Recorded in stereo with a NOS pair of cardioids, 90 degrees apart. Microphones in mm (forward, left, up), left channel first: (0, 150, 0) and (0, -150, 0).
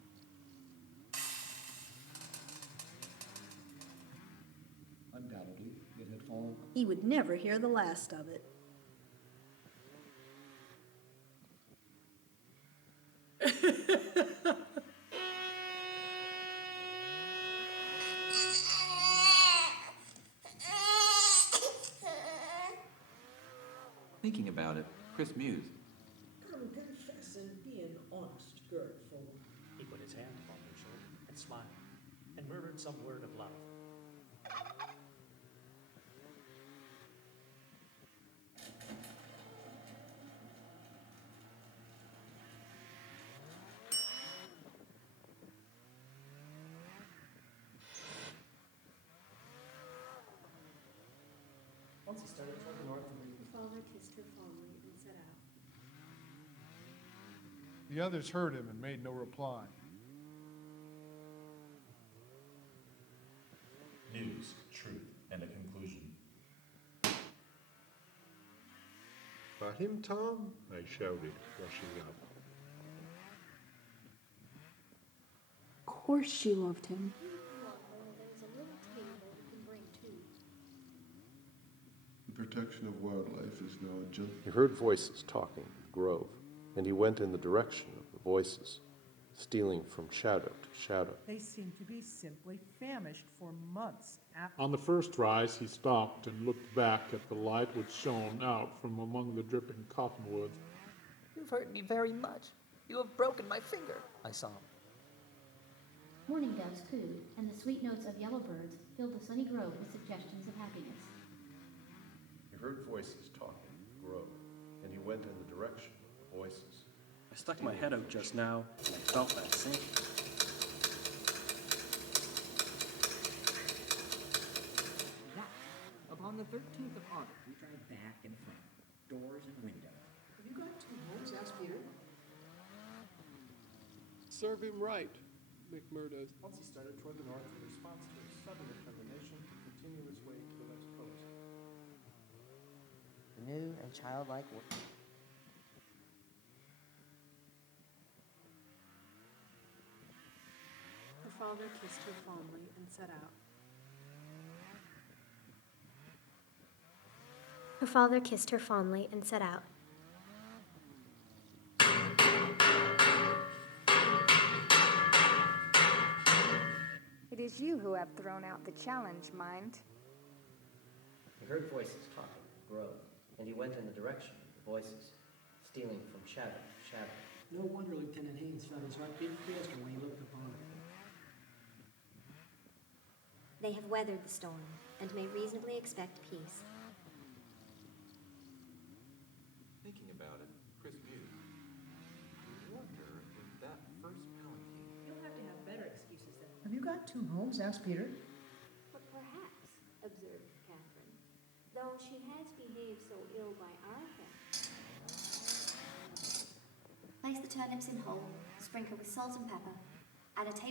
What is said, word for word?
Undoubtedly, it had fallen. He would never hear the last of it. Thinking about it, Chris mused. Come, confess and be an honest girl for once. He put his hand upon her shoulder and smiled, and murmured some word of love. Once he started toward the north, the father kissed her fondly and set out. The others heard him and made no reply. News, truth, and a conclusion. Got him, Tom? I shouted, rushing up. Of course she loved him. There's a little table you can bring too. The protection of wildlife is now a joke. He heard voices talking in the grove, and he went in the direction of the voices, stealing from shadow to shadow. They seemed to be simply famished for months after. On the first rise, he stopped and looked back at the light which shone out from among the dripping cottonwoods. You've hurt me very much. You have broken my finger, I saw. Morning doves cooed, and the sweet notes of yellowbirds filled the sunny grove with suggestions of happiness. He heard voices talking in the grove, and he went in the direction of the voices. I stuck my head out just now, and I felt that same. Now, upon the thirteenth of August, we tried back and front, doors and windows. Have you got two homes? Asked Peter. Serve him right, McMurdo. Once he started toward the north in response to his sudden determination to continue his way to the west coast. The new and childlike work. Her father kissed her fondly and set out. Her father kissed her fondly and set out. It is you who have thrown out the challenge, mind. He heard voices talking in the grove, and he went in the direction of the voices, stealing from shadow to shadow. No wonder Lieutenant Haynes felt his heart beat faster when he looked upon her. They have weathered the storm, and may reasonably expect peace. Thinking about it, Chris mused. I wonder if that first palanquin... You'll have to have better excuses than... Have you got two homes? Asked Peter. But perhaps, observed Catherine, though she has behaved so ill by our hands. Place the turnips in whole, sprinkle with salt and pepper, add a tablespoon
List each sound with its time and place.
1.1 s frying: 55° right, 4.5 m
5.1 s a man speaking: 45° right, 2.5 m
6.8 s a woman speaking: 50° right, 0.8 m
13.4 s a giggle: 45° right, 0.8 m
15.1 s a violin: 35° right, 1.3 m
18.0 s a baby crying: 45° right, 2.5 m
24.2 s a man speaking: 65° right, 1.1 m
26.4 s a woman speaking: 45° right, 5 m
29.8 s a man speaking: 55° right, 2.5 m
34.5 s a bird: 30° right, 1.0 m
38.5 s a squeak: 45° right, 2.5 m
43.9 s a bell: 70° right, 3 m
47.8 s dripping: 40° right, 1.5 m
52.1 s a man speaking: 55° right, 4 m
53.4 s a woman speaking: 40° right, 3.5 m
57.9 s a man speaking: straight ahead, 0.8 m
64.1 s a man speaking: 60° right, 5.5 m
67.0 s a microwave: 65° right, 0.5 m
69.6 s a man speaking: 35° right, 1.1 m
75.9 s a woman speaking: straight ahead, 0.5 m
77.2 s a woman speaking: 60° right, 2 m
82.3 s a man speaking: 40° right, 2.5 m
84.5 s a man speaking: 15° right, 0.6 m
91.3 s a woman speaking: 5° right, 1.0 m
94.6 s a man speaking: 10° right, 0.6 m
101.4 s a man speaking: 15° left, 0.7 m
106.3 s a woman speaking: 70° right, 1.9 m
112.5 s a man speaking: 55° right, 3.5 m
117.3 s a man speaking: 55° right, 1.1 m
118.8 s ticking: 55° right, 3.5 m
125.2 s a man speaking: 20° right, 1.4 m
127.5 s a man speaking: 45° right, 4 m
130.4 s a man speaking: 60° right, 3.5 m
134.3 s a woman speaking: 25° right, 0.6 m
136.4 s a man speaking: 60° right, 2.5 m
143.4 s a man speaking: 15° left, 0.8 m
144.7 s a microwave: 35° right, 1.8 m
151.2 s a woman speaking: 45° right, 1.1 m
157.8 s a woman speaking: 55° left, 0.6 m
161.8 s hammering: 15° left, 0.6 m
167.3 s a woman speaking: 10° right, 0.5 m
171.4 s a man speaking: 55° right, 3 m
177.5 s a man speaking: 45° right, 4 m
183.6 s a woman speaking: 40° right, 1.2 m
189.8 s a man speaking: 55° right, 2.5 m
195.0 s a woman speaking: 45° right, 4 m
196.6 s a man speaking: 40° right, 1.7 m
198.9 s a woman speaking: 65° right, 3.5 m
204.5 s a clink: 35° right, 1.8 m
207.2 s a woman speaking: 65° right, 3 m